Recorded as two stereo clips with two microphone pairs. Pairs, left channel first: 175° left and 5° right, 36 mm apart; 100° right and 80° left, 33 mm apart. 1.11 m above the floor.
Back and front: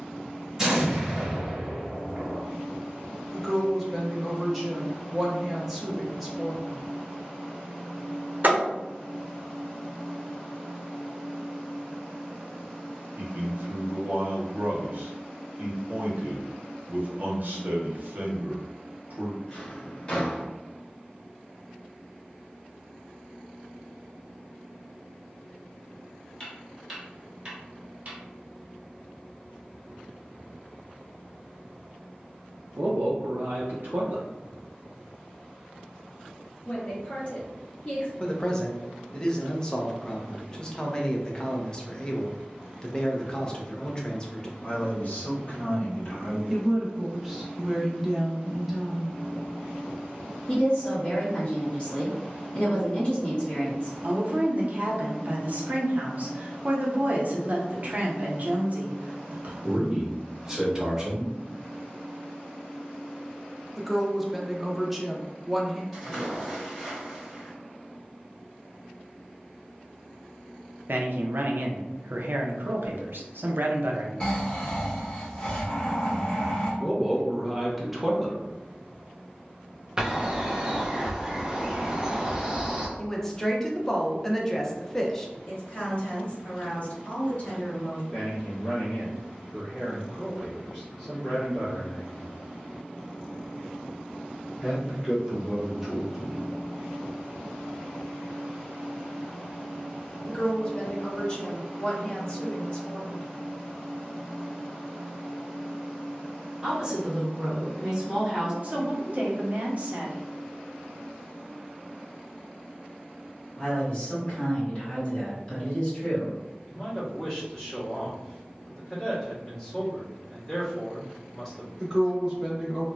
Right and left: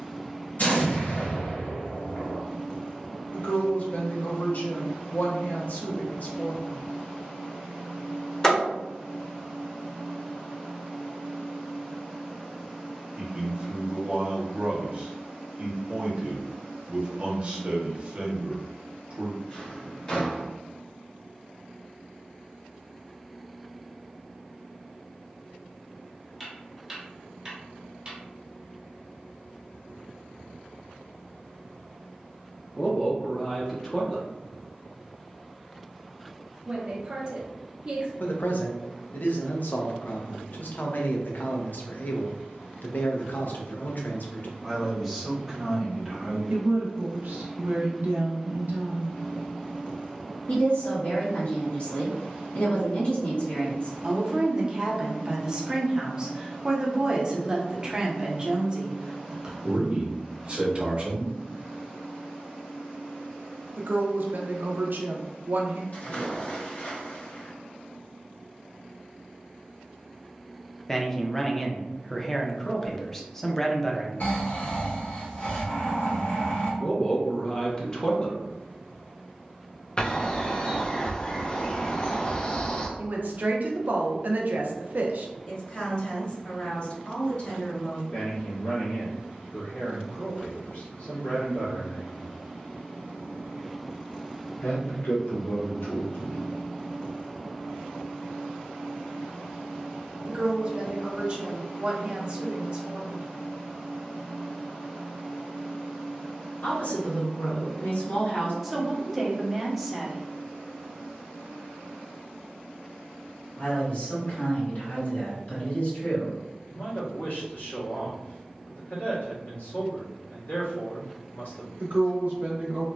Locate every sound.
0.6 s an explosion: 85° right, 2.0 m
3.3 s a woman speaking: 100° right, 1.0 m
8.4 s a thud: 35° right, 0.8 m
13.2 s a man speaking: 30° left, 1.0 m
19.5 s a drawer: 140° right, 1.0 m
26.4 s footsteps: 165° right, 1.1 m; by 28.2 s 25° left, 1.5 m
32.8 s a man speaking: 20° right, 0.5 m
36.6 s a woman speaking: 130° left, 0.6 m
38.2 s a man speaking: 120° right, 0.6 m
44.6 s a man speaking: 160° left, 1.1 m
46.5 s a woman speaking: 75° left, 0.9 m
50.5 s a woman speaking: 140° right, 1.8 m
54.0 s a woman speaking: 25° left, 0.8 m
59.6 s a man speaking: 60° left, 0.9 m
63.8 s a woman speaking: 75° left, 0.5 m
65.9 s a splash: 100° right, 1.7 m
70.9 s a man speaking: 20° right, 0.5 m
74.2 s snoring: 125° right, 1.6 m
76.8 s a man speaking: 90° right, 0.6 m
80.0 s a bird: 60° right, 0.5 m
83.0 s a woman speaking: 95° left, 0.5 m
85.5 s a woman speaking: 145° right, 1.3 m
88.1 s a man speaking: 115° right, 1.2 m
94.6 s a man speaking: 90° right, 1.0 m
100.2 s a woman speaking: 125° left, 1.0 m
106.6 s a woman speaking: 80° right, 1.6 m
108.6 s a woman speaking: 5° right, 0.8 m
113.6 s a man speaking: 125° right, 1.9 m
116.7 s a man speaking: 110° right, 1.4 m
121.8 s a woman speaking: 65° left, 0.8 m